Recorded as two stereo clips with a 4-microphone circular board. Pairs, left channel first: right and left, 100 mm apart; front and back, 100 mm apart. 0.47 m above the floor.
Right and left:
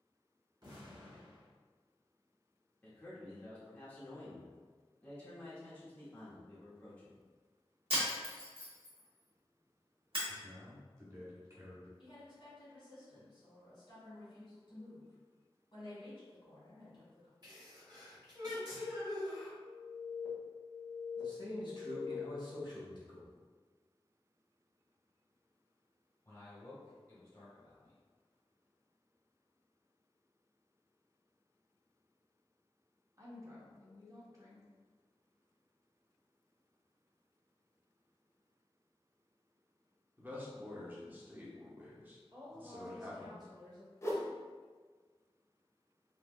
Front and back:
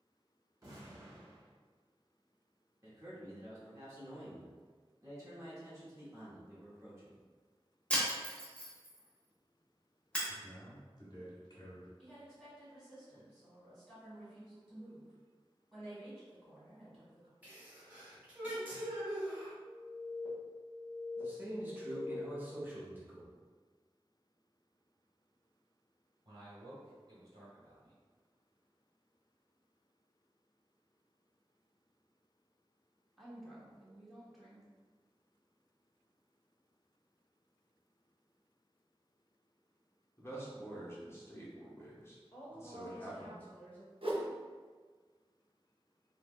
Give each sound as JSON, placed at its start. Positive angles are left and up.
{"t": 0.6, "sound": "an explosion", "azimuth_deg": 125, "distance_m": 1.2}
{"t": 2.8, "sound": "a man speaking", "azimuth_deg": -155, "distance_m": 1.1}
{"t": 7.9, "sound": "breaking glass", "azimuth_deg": 80, "distance_m": 1.0}
{"t": 10.3, "sound": "a man speaking", "azimuth_deg": 40, "distance_m": 1.4}
{"t": 12.0, "sound": "a woman speaking", "azimuth_deg": -95, "distance_m": 1.9}
{"t": 17.4, "sound": "a sneeze", "azimuth_deg": 110, "distance_m": 1.7}
{"t": 19.6, "sound": "an alarm", "azimuth_deg": -140, "distance_m": 1.1}
{"t": 21.2, "sound": "a man speaking", "azimuth_deg": -115, "distance_m": 1.2}
{"t": 26.2, "sound": "a man speaking", "azimuth_deg": -140, "distance_m": 2.0}
{"t": 33.2, "sound": "a woman speaking", "azimuth_deg": 90, "distance_m": 0.8}
{"t": 40.2, "sound": "a man speaking", "azimuth_deg": 35, "distance_m": 0.8}
{"t": 42.3, "sound": "a woman speaking", "azimuth_deg": 65, "distance_m": 1.6}
{"t": 44.0, "sound": "a whoosh", "azimuth_deg": -150, "distance_m": 0.5}